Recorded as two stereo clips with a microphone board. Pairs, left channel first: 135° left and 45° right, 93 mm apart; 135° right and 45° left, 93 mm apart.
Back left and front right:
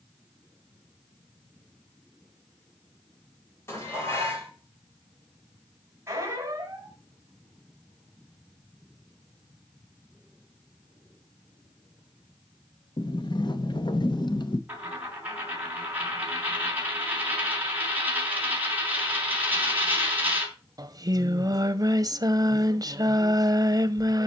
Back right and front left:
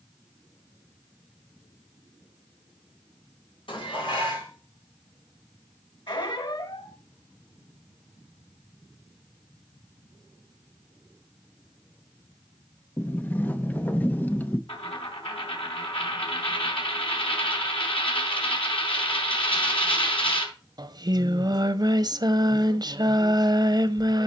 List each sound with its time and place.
3.7 s dishes clattering: 160° right, 4 m
6.1 s a squeak: 105° right, 3.5 m
13.0 s a sliding door: 155° left, 0.8 m
14.7 s a dropped coin: 115° right, 3.5 m
20.8 s singing: 5° left, 0.7 m